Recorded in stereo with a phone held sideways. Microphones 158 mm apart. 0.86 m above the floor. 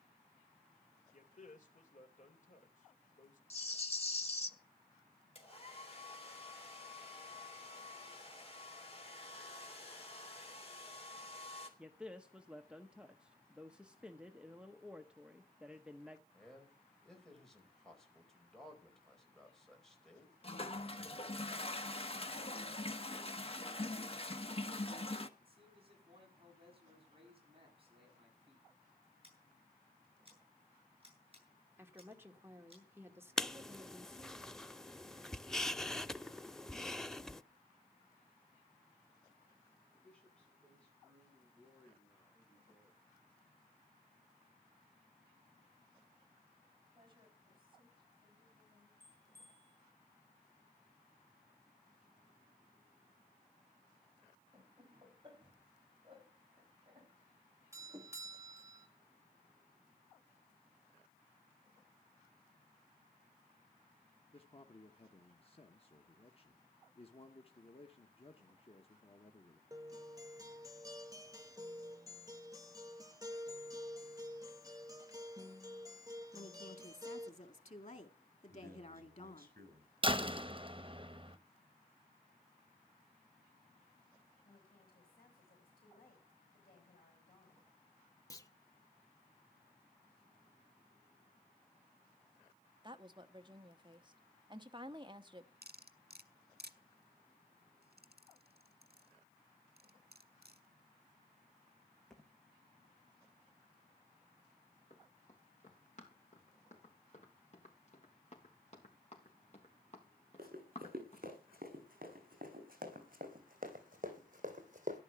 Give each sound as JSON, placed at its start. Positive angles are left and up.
{"t": 1.1, "sound": "a man speaking", "side_deg": 50, "distance_m": 3.0}
{"t": 3.5, "sound": "a rattle", "side_deg": 40, "distance_m": 1.2}
{"t": 5.3, "sound": "a hair dryer", "side_deg": 40, "distance_m": 4.0}
{"t": 11.8, "sound": "a man speaking", "side_deg": -5, "distance_m": 1.1}
{"t": 16.3, "sound": "a man speaking", "side_deg": 5, "distance_m": 4.5}
{"t": 20.4, "sound": "a toilet flushing", "side_deg": 35, "distance_m": 1.3}
{"t": 25.4, "sound": "a man speaking", "side_deg": -35, "distance_m": 8.0}
{"t": 29.2, "sound": "scissors", "side_deg": -35, "distance_m": 8.5}
{"t": 31.8, "sound": "a woman speaking", "side_deg": -15, "distance_m": 2.0}
{"t": 33.4, "sound": "writing", "side_deg": 5, "distance_m": 0.6}
{"t": 39.9, "sound": "a man speaking", "side_deg": 5, "distance_m": 8.5}
{"t": 46.8, "sound": "a woman speaking", "side_deg": -30, "distance_m": 7.0}
{"t": 49.0, "sound": "a bell", "side_deg": 15, "distance_m": 5.5}
{"t": 54.5, "sound": "laughter", "side_deg": -30, "distance_m": 5.5}
{"t": 57.7, "sound": "a doorbell", "side_deg": -20, "distance_m": 2.5}
{"t": 64.3, "sound": "a man speaking", "side_deg": 35, "distance_m": 1.0}
{"t": 69.7, "sound": "a guitar", "side_deg": -20, "distance_m": 1.2}
{"t": 76.3, "sound": "a woman speaking", "side_deg": 45, "distance_m": 2.0}
{"t": 78.5, "sound": "a man speaking", "side_deg": -65, "distance_m": 7.5}
{"t": 80.0, "sound": "a door slam", "side_deg": -35, "distance_m": 0.7}
{"t": 84.4, "sound": "a woman speaking", "side_deg": 65, "distance_m": 5.5}
{"t": 88.3, "sound": "a clunk", "side_deg": 20, "distance_m": 1.0}
{"t": 92.8, "sound": "a woman speaking", "side_deg": -30, "distance_m": 1.1}
{"t": 95.6, "sound": "cutlery clinking", "side_deg": -85, "distance_m": 1.2}
{"t": 102.1, "sound": "a thud", "side_deg": 0, "distance_m": 3.0}
{"t": 104.9, "sound": "running footsteps", "side_deg": 45, "distance_m": 7.0}
{"t": 110.4, "sound": "running footsteps", "side_deg": -65, "distance_m": 5.0}